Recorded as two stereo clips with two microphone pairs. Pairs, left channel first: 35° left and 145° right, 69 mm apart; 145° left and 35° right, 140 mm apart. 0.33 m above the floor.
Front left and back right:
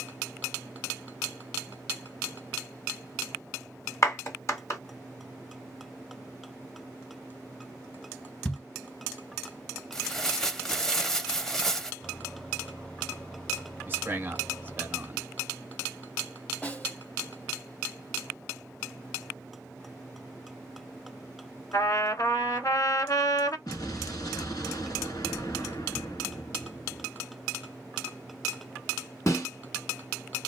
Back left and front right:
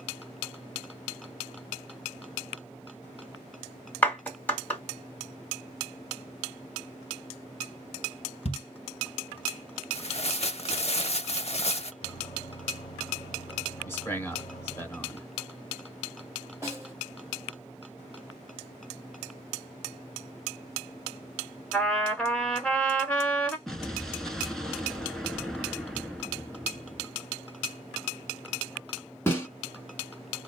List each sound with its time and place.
4.0 s a clap: 70° left, 1.5 m
8.4 s a thud: 110° left, 0.9 m
9.9 s tearing paper: 120° left, 0.6 m
12.0 s a microwave: 105° left, 1.5 m
13.8 s a man speaking: 160° right, 1.0 m
16.6 s a snare drum: straight ahead, 1.4 m
21.7 s a trumpet: 65° left, 1.3 m
23.7 s an explosion: 60° left, 0.9 m
29.3 s a snare drum: 75° left, 1.2 m